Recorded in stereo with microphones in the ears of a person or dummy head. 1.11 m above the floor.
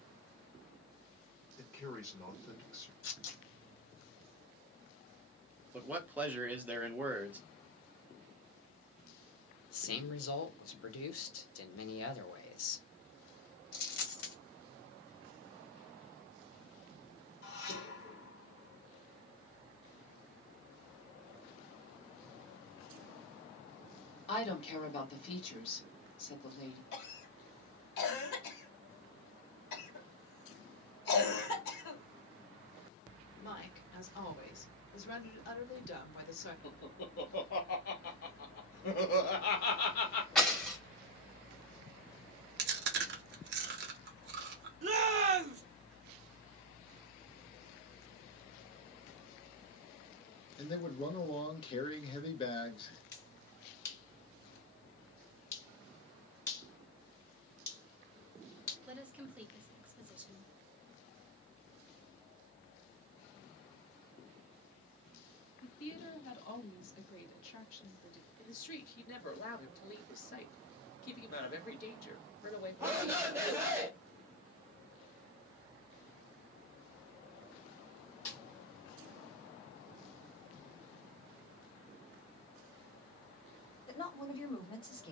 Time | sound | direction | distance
1.6 | a man speaking | 5° left (ahead or behind) | 0.9 m
3.0 | tearing paper | 85° left | 1.0 m
5.7 | a man speaking | 15° right (ahead or behind) | 0.7 m
9.7 | a man speaking | 75° left (ahead or behind) | 0.7 m
13.7 | a dropped coin | 65° left (ahead or behind) | 1.1 m
17.4 | dishes clattering | 70° left (ahead or behind) | 1.0 m
24.3 | a woman speaking | 30° left (ahead or behind) | 1.5 m
26.9 | a cough | 65° left (ahead or behind) | 1.4 m
33.4 | a woman speaking | 65° left (ahead or behind) | 1.3 m
36.6 | laughter | 50° left (ahead or behind) | 1.2 m
40.4 | breaking glass | 10° left (ahead or behind) | 0.9 m
42.6 | chewing | 60° right (ahead or behind) | 0.6 m
44.8 | a shout | 45° right (ahead or behind) | 0.8 m
50.6 | a man speaking | 30° left (ahead or behind) | 0.7 m
53.1 | a finger snap | 15° left (ahead or behind) | 1.7 m
58.9 | a woman speaking | 15° right (ahead or behind) | 0.8 m
65.6 | a woman speaking | 80° left | 1.2 m
68.4 | a woman speaking | 50° left (ahead or behind) | 1.1 m
72.8 | a shout | 10° right (ahead or behind) | 0.7 m
78.2 | a snare drum | 15° left (ahead or behind) | 1.7 m
83.9 | a woman speaking | 30° left (ahead or behind) | 0.7 m